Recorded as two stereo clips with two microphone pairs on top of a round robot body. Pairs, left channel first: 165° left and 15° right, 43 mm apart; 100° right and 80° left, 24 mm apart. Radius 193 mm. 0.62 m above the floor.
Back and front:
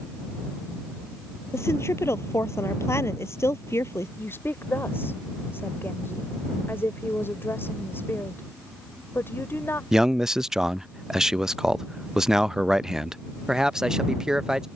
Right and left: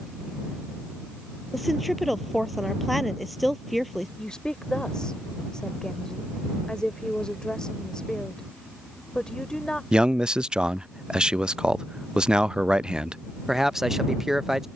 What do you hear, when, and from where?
1.5 s a woman speaking: 175° left
4.2 s a woman speaking: 160° right
9.9 s a man speaking: 60° left
13.5 s a man speaking: 40° left